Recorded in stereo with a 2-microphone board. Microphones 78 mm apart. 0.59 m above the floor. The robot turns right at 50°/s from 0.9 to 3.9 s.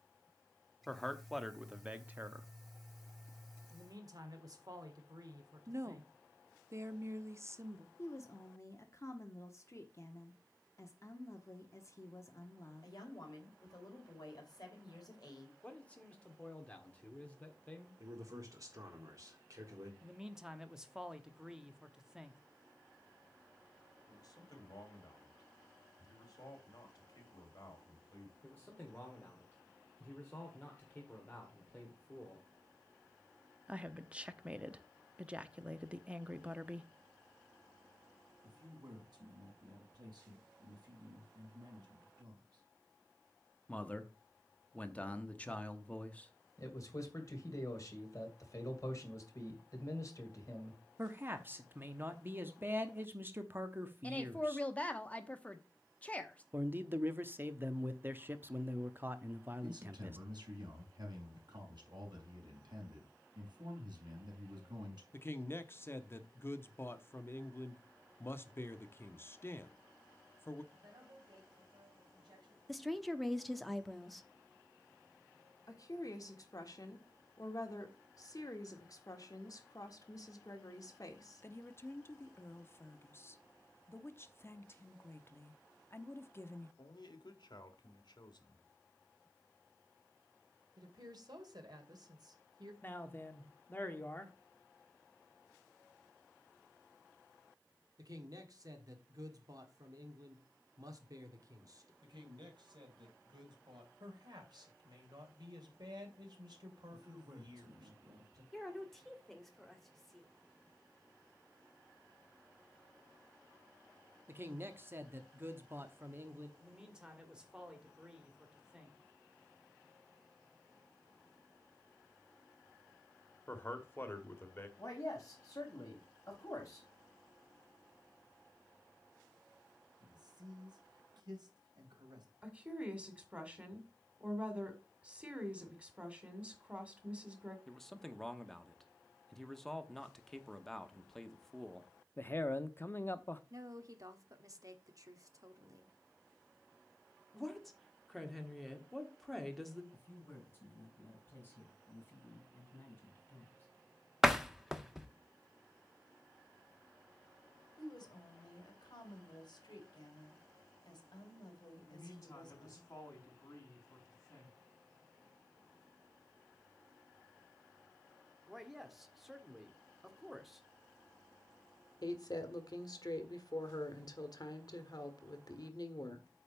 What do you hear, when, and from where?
0.9 s a man speaking: 160° left, 0.9 m; by 2.5 s 120° right, 0.9 m
3.7 s a man speaking: 60° right (ahead or behind), 1.3 m; by 6.1 s 55° right (ahead or behind), 1.3 m
5.7 s a woman speaking: 40° right (ahead or behind), 0.7 m
8.0 s a woman speaking: 40° left (ahead or behind), 1.0 m
12.8 s a woman speaking: 60° left (ahead or behind), 2.5 m
15.6 s a man speaking: 15° left (ahead or behind), 1.6 m
18.0 s a man speaking: 45° right (ahead or behind), 1.7 m
20.0 s a man speaking: 10° right (ahead or behind), 0.7 m
24.1 s a man speaking: 55° left (ahead or behind), 2.5 m
28.4 s a man speaking: 25° left (ahead or behind), 1.7 m
33.7 s a woman speaking: 15° right (ahead or behind), 0.6 m
38.4 s a man speaking: 60° right (ahead or behind), 3.5 m
43.7 s a man speaking: 15° left (ahead or behind), 0.9 m
46.6 s a man speaking: 45° left (ahead or behind), 2.5 m
51.0 s a man speaking: 30° right (ahead or behind), 0.9 m
54.0 s a woman speaking: 15° left (ahead or behind), 0.9 m
56.5 s a man speaking: 30° right (ahead or behind), 0.7 m
59.6 s a man speaking: 65° right (ahead or behind), 4 m
65.1 s a man speaking: 30° left (ahead or behind), 0.8 m
70.7 s a woman speaking: 75° right (ahead or behind), 3 m
72.7 s a woman speaking: centre (ahead or behind), 0.8 m
75.7 s a woman speaking: 50° left (ahead or behind), 1.7 m
81.4 s a woman speaking: 30° left (ahead or behind), 0.8 m
86.8 s a man speaking: 70° left (ahead or behind), 1.5 m
90.8 s a woman speaking: 60° right (ahead or behind), 2 m
92.8 s a man speaking: 25° left (ahead or behind), 1.1 m
98.0 s a man speaking: 55° right (ahead or behind), 1.5 m
102.0 s a man speaking: 75° right (ahead or behind), 2.5 m
104.0 s a man speaking: 70° right (ahead or behind), 2.5 m
106.9 s a man speaking: 55° right (ahead or behind), 2.5 m
108.5 s a woman speaking: 5° left (ahead or behind), 2 m
114.3 s a man speaking: 30° right (ahead or behind), 0.9 m
116.6 s a man speaking: 10° right (ahead or behind), 1.6 m
123.5 s a man speaking: 30° left (ahead or behind), 1.3 m
124.8 s a man speaking: 45° left (ahead or behind), 4 m
130.0 s a man speaking: 70° right (ahead or behind), 3 m
132.4 s a woman speaking: 15° right (ahead or behind), 2.0 m
137.7 s a man speaking: 5° left (ahead or behind), 0.8 m
142.2 s a man speaking: 30° left (ahead or behind), 0.6 m
143.5 s a woman speaking: 50° right (ahead or behind), 1.0 m
147.3 s a woman speaking: centre (ahead or behind), 1.5 m
149.9 s a man speaking: 30° left (ahead or behind), 4 m
154.2 s a door slam: 5° right (ahead or behind), 0.8 m
157.8 s a woman speaking: 70° left (ahead or behind), 2 m
161.8 s a man speaking: 45° left (ahead or behind), 4 m
168.5 s a man speaking: 5° right (ahead or behind), 1.1 m
172.0 s a woman speaking: 55° left (ahead or behind), 1.4 m